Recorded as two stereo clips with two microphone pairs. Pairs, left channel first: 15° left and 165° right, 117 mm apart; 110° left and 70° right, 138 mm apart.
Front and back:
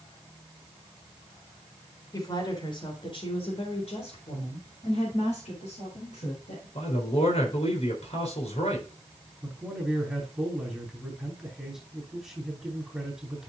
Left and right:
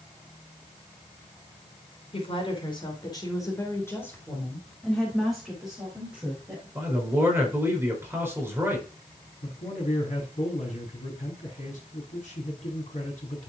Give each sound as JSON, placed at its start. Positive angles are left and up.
{"t": 2.1, "sound": "a woman speaking", "azimuth_deg": 70, "distance_m": 4.0}
{"t": 6.8, "sound": "a man speaking", "azimuth_deg": 0, "distance_m": 4.0}
{"t": 9.4, "sound": "a man speaking", "azimuth_deg": 110, "distance_m": 3.5}